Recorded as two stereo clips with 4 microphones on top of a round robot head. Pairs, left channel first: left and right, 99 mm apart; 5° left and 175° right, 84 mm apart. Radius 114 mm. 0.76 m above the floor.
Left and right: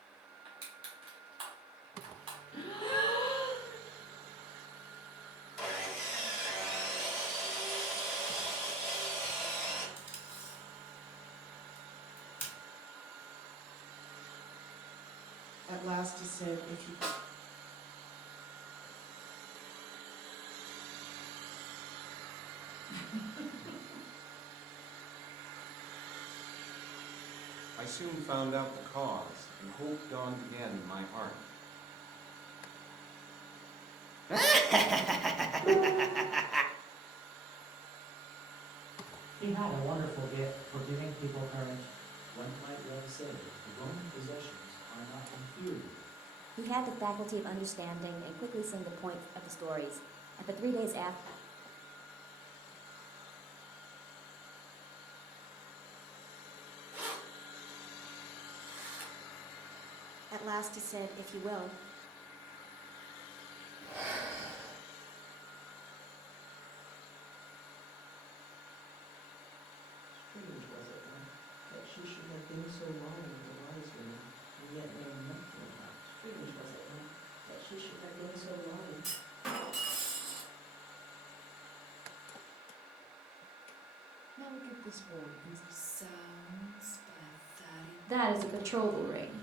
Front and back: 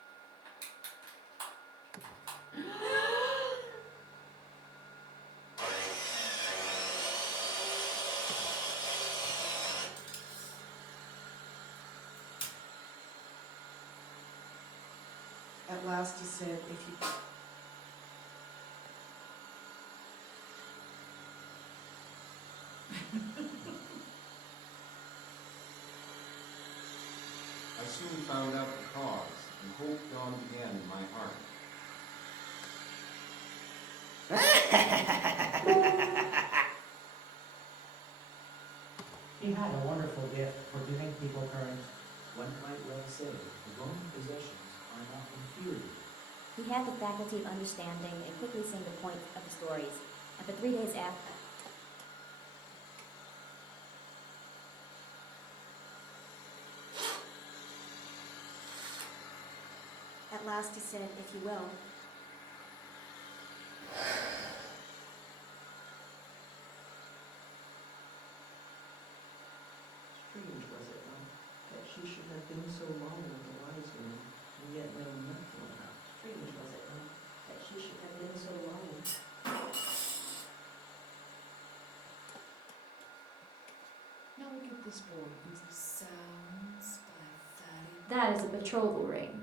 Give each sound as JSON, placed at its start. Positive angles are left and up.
{"t": 0.5, "sound": "crushing", "azimuth_deg": -125, "distance_m": 1.4}
{"t": 2.5, "sound": "a gasp", "azimuth_deg": 60, "distance_m": 1.2}
{"t": 5.6, "sound": "sawing", "azimuth_deg": 5, "distance_m": 1.7}
{"t": 10.0, "sound": "tape being pulled", "azimuth_deg": 20, "distance_m": 1.7}
{"t": 15.7, "sound": "a woman speaking", "azimuth_deg": -115, "distance_m": 1.1}
{"t": 17.0, "sound": "a snare drum", "azimuth_deg": 5, "distance_m": 1.8}
{"t": 22.9, "sound": "a giggle", "azimuth_deg": 85, "distance_m": 1.2}
{"t": 27.8, "sound": "a man speaking", "azimuth_deg": -35, "distance_m": 0.8}
{"t": 34.3, "sound": "laughter", "azimuth_deg": 180, "distance_m": 0.6}
{"t": 35.6, "sound": "a piano", "azimuth_deg": 140, "distance_m": 0.9}
{"t": 39.4, "sound": "a man speaking", "azimuth_deg": -65, "distance_m": 1.9}
{"t": 42.3, "sound": "a man speaking", "azimuth_deg": 65, "distance_m": 1.4}
{"t": 46.6, "sound": "a woman speaking", "azimuth_deg": -50, "distance_m": 0.5}
{"t": 51.3, "sound": "tapping", "azimuth_deg": -85, "distance_m": 1.8}
{"t": 56.9, "sound": "keys jangling", "azimuth_deg": -160, "distance_m": 0.7}
{"t": 60.3, "sound": "a woman speaking", "azimuth_deg": -45, "distance_m": 0.6}
{"t": 63.8, "sound": "breathing", "azimuth_deg": -140, "distance_m": 1.1}
{"t": 70.1, "sound": "a woman speaking", "azimuth_deg": 85, "distance_m": 1.3}
{"t": 76.0, "sound": "a woman speaking", "azimuth_deg": -70, "distance_m": 1.6}
{"t": 79.0, "sound": "a clunk", "azimuth_deg": 0, "distance_m": 1.5}
{"t": 84.4, "sound": "a woman speaking", "azimuth_deg": -100, "distance_m": 0.8}
{"t": 85.7, "sound": "a woman speaking", "azimuth_deg": -10, "distance_m": 1.2}
{"t": 88.1, "sound": "a woman speaking", "azimuth_deg": -135, "distance_m": 0.7}